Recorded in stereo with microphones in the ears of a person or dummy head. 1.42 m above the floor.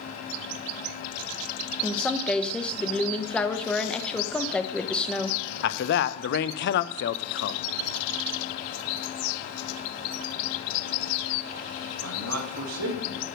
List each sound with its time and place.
1.8 s a woman speaking: 5° left (ahead or behind), 1.1 m
5.6 s a man speaking: 60° left (ahead or behind), 0.7 m
12.0 s a man speaking: 80° right, 1.8 m